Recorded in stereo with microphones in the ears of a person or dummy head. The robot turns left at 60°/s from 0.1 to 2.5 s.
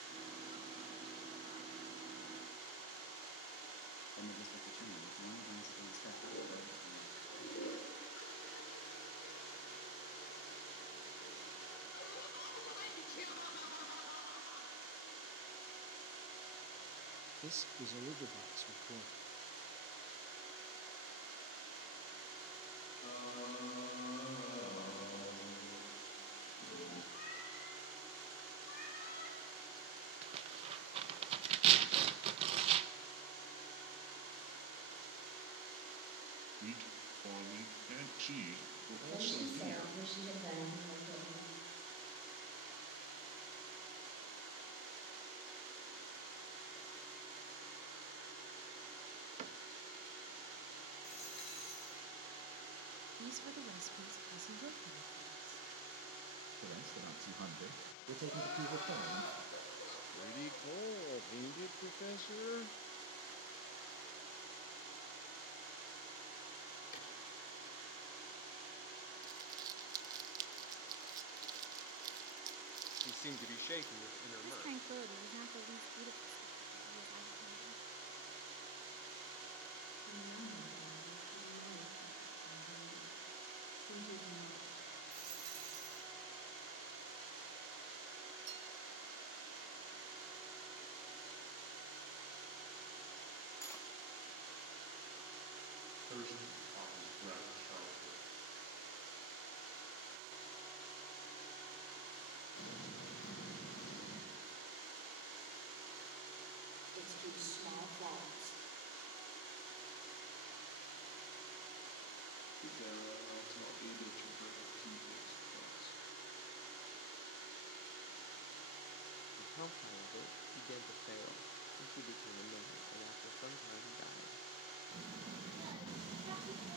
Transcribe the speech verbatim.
Quando questa faccenda non penso che mi scatta. This is a LibriVox report. Wheat, barley, and tea were also here. These were the recipes as he wrote them. The rest, about two hundred, were taken to prove a point. Pretty cool, ain't it, Professor? He seemed to be shaking with inner mirth. His tranquility was not the least beautiful he was agitated. Persian on his breath sharply. It's two small flowers. There are also able to break complex parts. The health, however, began to fail, and he became a man, and after some time died.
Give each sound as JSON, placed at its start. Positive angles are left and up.
{"t": 4.2, "sound": "a man speaking", "side_deg": 70, "distance_m": 2.5}
{"t": 6.1, "sound": "a toilet flushing", "side_deg": 80, "distance_m": 5.0}
{"t": 11.9, "sound": "laughter", "side_deg": 55, "distance_m": 1.6}
{"t": 17.4, "sound": "a man speaking", "side_deg": -10, "distance_m": 0.7}
{"t": 23.0, "sound": "singing", "side_deg": 40, "distance_m": 1.7}
{"t": 27.1, "sound": "a cat meowing", "side_deg": 55, "distance_m": 6.5}
{"t": 30.2, "sound": "tearing paper", "side_deg": -25, "distance_m": 1.3}
{"t": 36.6, "sound": "a man speaking", "side_deg": -35, "distance_m": 2.0}
{"t": 39.1, "sound": "a woman speaking", "side_deg": 5, "distance_m": 9.0}
{"t": 49.4, "sound": "a cupboard door", "side_deg": -45, "distance_m": 0.6}
{"t": 51.0, "sound": "a dropped coin", "side_deg": 65, "distance_m": 7.0}
{"t": 53.2, "sound": "a woman speaking", "side_deg": -75, "distance_m": 1.1}
{"t": 56.6, "sound": "a man speaking", "side_deg": -90, "distance_m": 1.6}
{"t": 58.2, "sound": "crying", "side_deg": 70, "distance_m": 5.0}
{"t": 60.1, "sound": "a man speaking", "side_deg": 50, "distance_m": 0.5}
{"t": 66.9, "sound": "a clap", "side_deg": 65, "distance_m": 6.5}
{"t": 69.2, "sound": "crumpling", "side_deg": -15, "distance_m": 1.3}
{"t": 73.0, "sound": "a man speaking", "side_deg": 20, "distance_m": 0.6}
{"t": 74.4, "sound": "a woman speaking", "side_deg": -40, "distance_m": 0.8}
{"t": 80.1, "sound": "a woman speaking", "side_deg": 70, "distance_m": 4.0}
{"t": 85.1, "sound": "a dropped coin", "side_deg": -15, "distance_m": 7.0}
{"t": 88.5, "sound": "a bell", "side_deg": -60, "distance_m": 3.5}
{"t": 93.6, "sound": "cutlery clinking", "side_deg": 25, "distance_m": 2.0}
{"t": 96.1, "sound": "a man speaking", "side_deg": -25, "distance_m": 8.5}
{"t": 102.5, "sound": "an explosion", "side_deg": 75, "distance_m": 5.5}
{"t": 106.9, "sound": "a woman speaking", "side_deg": -45, "distance_m": 5.5}
{"t": 112.6, "sound": "a man speaking", "side_deg": 65, "distance_m": 3.0}
{"t": 119.4, "sound": "a man speaking", "side_deg": 60, "distance_m": 0.8}
{"t": 124.9, "sound": "a child speaking", "side_deg": -20, "distance_m": 1.3}